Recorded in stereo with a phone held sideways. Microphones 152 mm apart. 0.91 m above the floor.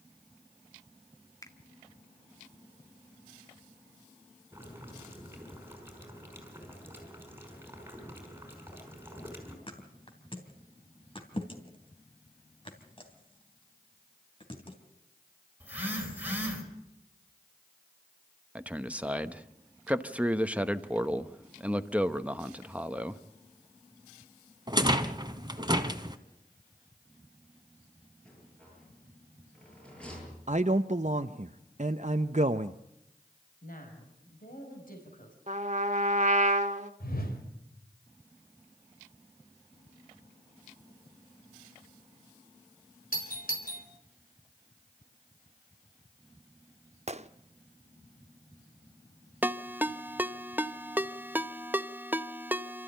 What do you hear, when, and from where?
1.4 s a finger snap: 20° left (ahead or behind), 1.6 m
4.5 s boiling: 15° right (ahead or behind), 5.5 m
9.7 s a thud: 35° left (ahead or behind), 3 m
15.6 s a phone buzzing: 10° right (ahead or behind), 4 m
18.6 s a man speaking: 10° right (ahead or behind), 1.0 m
24.7 s a rattle: 30° right (ahead or behind), 1.2 m
28.2 s a rattle: 5° left (ahead or behind), 9 m
30.5 s a man speaking: 50° right (ahead or behind), 0.6 m
33.6 s a woman speaking: 65° left (ahead or behind), 4.5 m
35.5 s a trumpet: 50° right (ahead or behind), 1.3 m
37.0 s a whoosh: 80° left, 3.5 m
43.1 s a doorbell: 65° left (ahead or behind), 3 m
47.1 s a gunshot: 45° right (ahead or behind), 0.6 m
49.4 s a ringtone: 10° right (ahead or behind), 0.6 m